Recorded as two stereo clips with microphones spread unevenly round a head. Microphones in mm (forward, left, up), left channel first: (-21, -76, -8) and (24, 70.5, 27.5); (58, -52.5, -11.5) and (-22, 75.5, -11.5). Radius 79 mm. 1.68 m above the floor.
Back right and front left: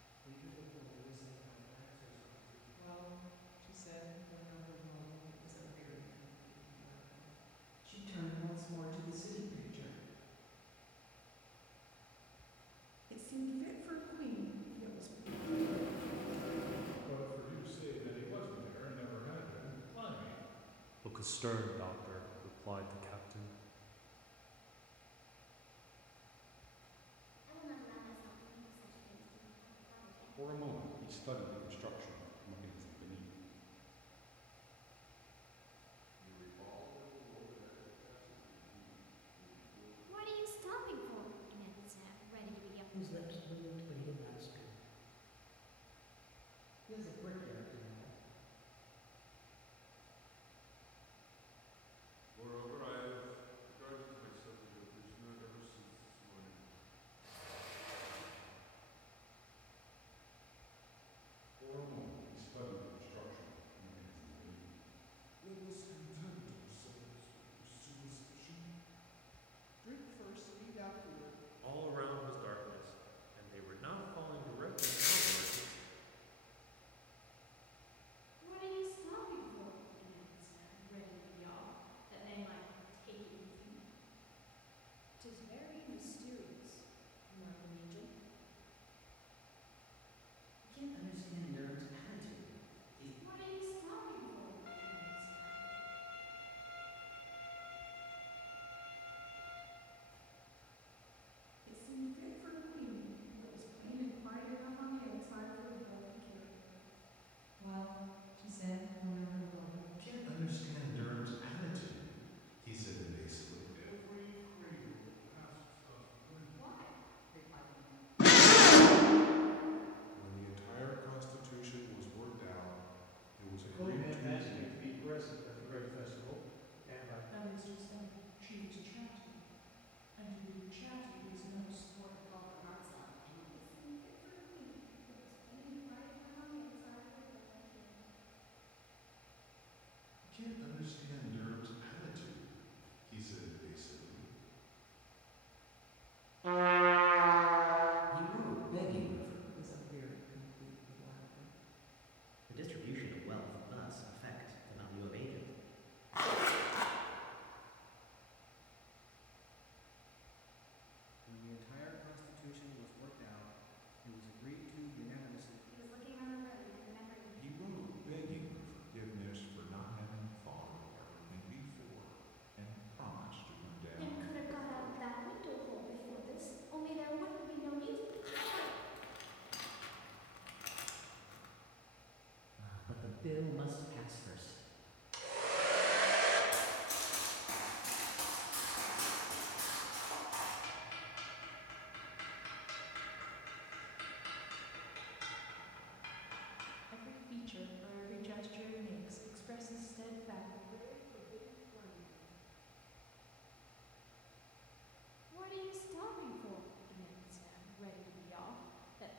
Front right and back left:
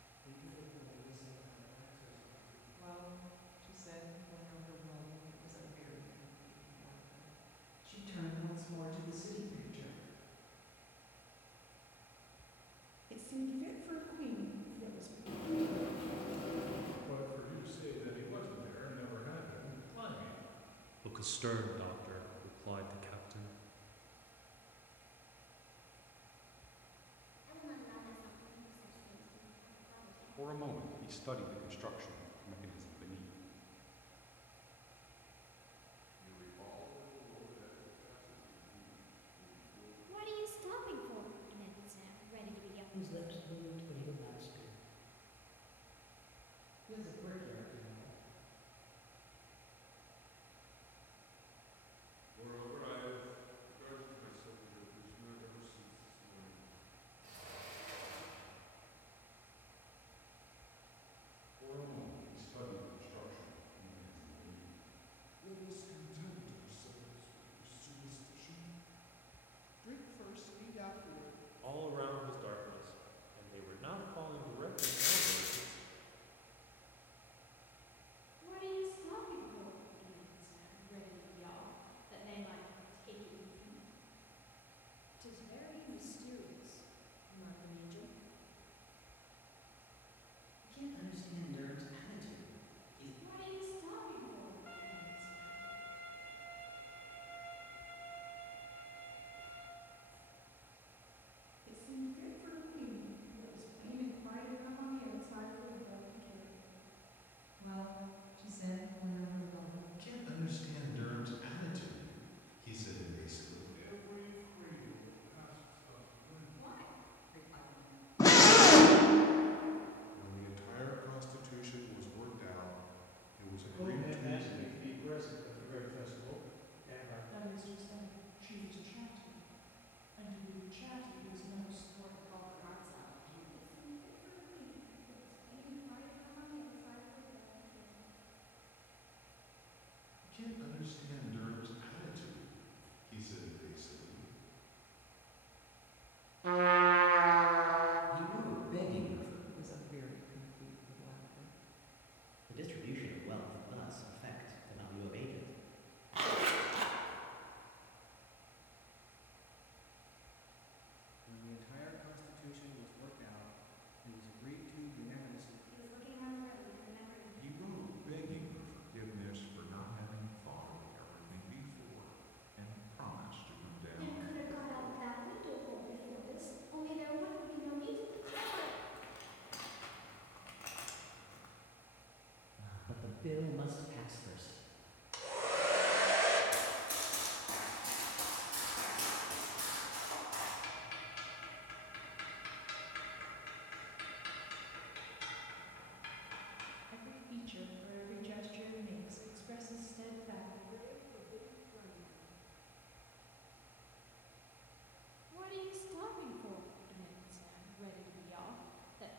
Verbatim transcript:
Well, she said when overwhelming it was a very She turned once more to the city picture. It seemed fit for a queen, yet was pretty. But for you to say that he wasn't there and never had been, climbing. Look astern, Doctor, replied the captain. For a moment, he studied the construction mechanism beneath. You recall? What are you stopping for? demanded Sam, ready to be up. His lips moved, but he did not speak. This is a brickyard, you know. Moreover, I have regarded myself as a prisoner ever since this morning. For a moment, he studied the construction mechanism beneath. Let us content ourselves with superstition. Drink first, eat afterward. All around was darkness, and they were now falling directly downwards. What are you stopping for? demanded Sam, ready to yell, that they might take it with him. "'Tis very mysterious," remarked the Major. I can't understand Nerd's attitude. He... What are you stopping for? demanded Sam. It seemed fit for a queen, but it was plain and quiet enough on the outside for a dog to carry. Well, she said, when overwhelmed. I can't understand Nerd's attitude, he said evasively. Every cradle asks us why, replied the man. When the entire Constitution was worked out, it was agreed to asked me to be present at the Great Festival, and I... That is to say, she was chatty, and to be chatty is no sport of all the arts of. I can't understand Nerd's attitude, he said evasively. He wrote begging her. It was a very complete laughter. The distribution of wealth thus affect the value of agent. When the entire Constitution was worked out, it was agreed to unanimously. He was looking at her letter, remembering. He wrote begging for forgiveness for not having thought of everything before, and promised to come down. You could have got out of that window hole before this, only there wouldn't be no need to But the bill must pass first. Every feature or every gesture he makes expresses steadfast. What are you stopping for? demanded Sam, ready to be off, that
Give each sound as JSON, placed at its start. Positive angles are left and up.
{"t": 0.2, "sound": "a man speaking", "azimuth_deg": -15, "distance_m": 0.7}
{"t": 2.8, "sound": "a woman speaking", "azimuth_deg": -155, "distance_m": 0.7}
{"t": 5.3, "sound": "a woman speaking", "azimuth_deg": 40, "distance_m": 1.4}
{"t": 7.8, "sound": "a woman speaking", "azimuth_deg": -35, "distance_m": 1.4}
{"t": 13.1, "sound": "a woman speaking", "azimuth_deg": 75, "distance_m": 0.9}
{"t": 15.3, "sound": "dishes clattering", "azimuth_deg": -90, "distance_m": 0.9}
{"t": 17.1, "sound": "a man speaking", "azimuth_deg": -50, "distance_m": 1.0}
{"t": 21.0, "sound": "a man speaking", "azimuth_deg": 145, "distance_m": 0.5}
{"t": 27.5, "sound": "a woman speaking", "azimuth_deg": -70, "distance_m": 0.9}
{"t": 30.4, "sound": "a man speaking", "azimuth_deg": 30, "distance_m": 0.7}
{"t": 36.2, "sound": "a man speaking", "azimuth_deg": 20, "distance_m": 1.2}
{"t": 40.1, "sound": "a woman speaking", "azimuth_deg": 75, "distance_m": 0.6}
{"t": 42.9, "sound": "a man speaking", "azimuth_deg": -85, "distance_m": 0.9}
{"t": 46.9, "sound": "a man speaking", "azimuth_deg": 175, "distance_m": 0.8}
{"t": 52.3, "sound": "a man speaking", "azimuth_deg": 155, "distance_m": 1.2}
{"t": 57.2, "sound": "a sliding door", "azimuth_deg": 160, "distance_m": 0.9}
{"t": 61.6, "sound": "a man speaking", "azimuth_deg": 105, "distance_m": 1.8}
{"t": 65.4, "sound": "a man speaking", "azimuth_deg": -30, "distance_m": 1.3}
{"t": 69.8, "sound": "a woman speaking", "azimuth_deg": -60, "distance_m": 0.6}
{"t": 71.6, "sound": "a man speaking", "azimuth_deg": 65, "distance_m": 0.7}
{"t": 74.8, "sound": "an explosion", "azimuth_deg": -80, "distance_m": 0.6}
{"t": 78.4, "sound": "a woman speaking", "azimuth_deg": -140, "distance_m": 0.9}
{"t": 85.2, "sound": "a woman speaking", "azimuth_deg": -65, "distance_m": 0.8}
{"t": 90.6, "sound": "a man speaking", "azimuth_deg": -5, "distance_m": 1.9}
{"t": 93.2, "sound": "a woman speaking", "azimuth_deg": 65, "distance_m": 2.0}
{"t": 94.7, "sound": "a violin", "azimuth_deg": -140, "distance_m": 0.6}
{"t": 101.7, "sound": "a woman speaking", "azimuth_deg": 80, "distance_m": 1.1}
{"t": 107.6, "sound": "a woman speaking", "azimuth_deg": 115, "distance_m": 1.5}
{"t": 109.9, "sound": "a man speaking", "azimuth_deg": -30, "distance_m": 1.5}
{"t": 113.7, "sound": "a man speaking", "azimuth_deg": 95, "distance_m": 2.0}
{"t": 116.5, "sound": "a woman speaking", "azimuth_deg": -35, "distance_m": 1.2}
{"t": 118.2, "sound": "a scream", "azimuth_deg": -125, "distance_m": 0.6}
{"t": 120.2, "sound": "a man speaking", "azimuth_deg": -55, "distance_m": 0.8}
{"t": 123.6, "sound": "a man speaking", "azimuth_deg": 115, "distance_m": 1.9}
{"t": 127.3, "sound": "a woman speaking", "azimuth_deg": 60, "distance_m": 1.8}
{"t": 132.0, "sound": "a woman speaking", "azimuth_deg": -165, "distance_m": 1.9}
{"t": 133.5, "sound": "a woman speaking", "azimuth_deg": 180, "distance_m": 2.5}
{"t": 140.2, "sound": "a man speaking", "azimuth_deg": 20, "distance_m": 1.7}
{"t": 146.4, "sound": "a trumpet", "azimuth_deg": 110, "distance_m": 0.5}
{"t": 148.1, "sound": "a man speaking", "azimuth_deg": -45, "distance_m": 1.4}
{"t": 149.4, "sound": "a woman speaking", "azimuth_deg": 25, "distance_m": 0.5}
{"t": 152.5, "sound": "a man speaking", "azimuth_deg": 80, "distance_m": 0.9}
{"t": 156.1, "sound": "a zipper", "azimuth_deg": 175, "distance_m": 0.5}
{"t": 161.3, "sound": "a man speaking", "azimuth_deg": -80, "distance_m": 0.5}
{"t": 165.7, "sound": "a woman speaking", "azimuth_deg": -15, "distance_m": 1.3}
{"t": 167.4, "sound": "a man speaking", "azimuth_deg": 120, "distance_m": 0.8}
{"t": 174.0, "sound": "a woman speaking", "azimuth_deg": 165, "distance_m": 1.3}
{"t": 178.1, "sound": "a zipper", "azimuth_deg": -130, "distance_m": 0.5}
{"t": 182.6, "sound": "a man speaking", "azimuth_deg": 90, "distance_m": 0.5}
{"t": 185.1, "sound": "a hair dryer", "azimuth_deg": 45, "distance_m": 0.8}
{"t": 186.5, "sound": "running footsteps", "azimuth_deg": -155, "distance_m": 1.7}
{"t": 190.6, "sound": "ticking", "azimuth_deg": -35, "distance_m": 1.4}
{"t": 196.9, "sound": "a woman speaking", "azimuth_deg": 155, "distance_m": 1.0}
{"t": 200.5, "sound": "a woman speaking", "azimuth_deg": 120, "distance_m": 1.9}
{"t": 205.3, "sound": "a woman speaking", "azimuth_deg": 175, "distance_m": 0.5}